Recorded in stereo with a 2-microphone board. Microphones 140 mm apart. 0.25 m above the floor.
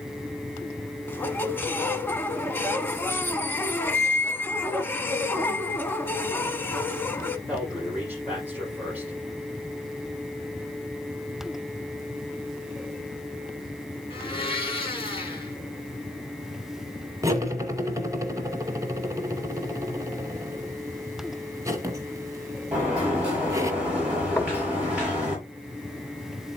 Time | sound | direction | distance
1.1 | a squeak | 15° left (ahead or behind) | 0.9 m
7.5 | a man speaking | 10° right (ahead or behind) | 8 m
14.1 | a blender | 40° left (ahead or behind) | 3 m
17.2 | cutlery clinking | 20° right (ahead or behind) | 1.2 m
22.7 | a sliding door | 10° right (ahead or behind) | 6 m
24.4 | knocking | 15° left (ahead or behind) | 1.1 m